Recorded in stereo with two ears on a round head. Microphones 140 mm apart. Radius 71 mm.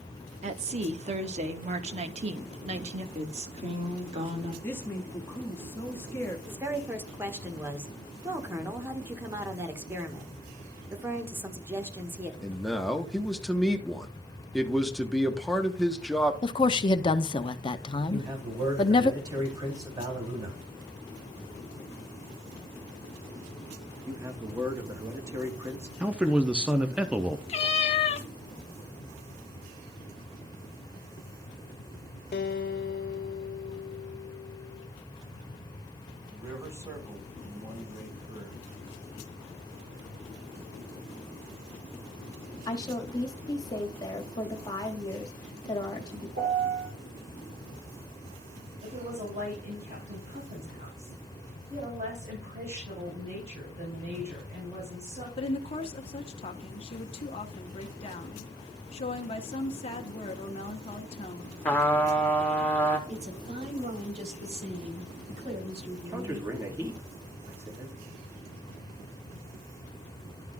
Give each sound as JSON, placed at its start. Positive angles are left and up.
{"t": 0.4, "sound": "a woman speaking", "side_deg": -45, "distance_m": 1.0}
{"t": 3.1, "sound": "a woman speaking", "side_deg": -40, "distance_m": 1.7}
{"t": 4.6, "sound": "a woman speaking", "side_deg": 15, "distance_m": 1.3}
{"t": 6.5, "sound": "a woman speaking", "side_deg": -15, "distance_m": 1.5}
{"t": 12.4, "sound": "a man speaking", "side_deg": 0, "distance_m": 0.9}
{"t": 16.4, "sound": "a woman speaking", "side_deg": 30, "distance_m": 0.6}
{"t": 18.1, "sound": "a man speaking", "side_deg": -25, "distance_m": 3.5}
{"t": 24.1, "sound": "a man speaking", "side_deg": -20, "distance_m": 1.2}
{"t": 26.0, "sound": "a man speaking", "side_deg": -5, "distance_m": 0.6}
{"t": 27.5, "sound": "a cat meowing", "side_deg": 35, "distance_m": 0.8}
{"t": 32.3, "sound": "a guitar", "side_deg": 65, "distance_m": 0.6}
{"t": 36.3, "sound": "a man speaking", "side_deg": -20, "distance_m": 4.0}
{"t": 42.7, "sound": "a woman speaking", "side_deg": 25, "distance_m": 1.5}
{"t": 46.4, "sound": "a piano", "side_deg": -65, "distance_m": 3.0}
{"t": 48.8, "sound": "a woman speaking", "side_deg": -45, "distance_m": 6.5}
{"t": 55.4, "sound": "a woman speaking", "side_deg": 40, "distance_m": 1.0}
{"t": 61.6, "sound": "a trumpet", "side_deg": 10, "distance_m": 1.0}
{"t": 63.1, "sound": "a woman speaking", "side_deg": -50, "distance_m": 3.5}
{"t": 66.0, "sound": "a man speaking", "side_deg": -15, "distance_m": 1.6}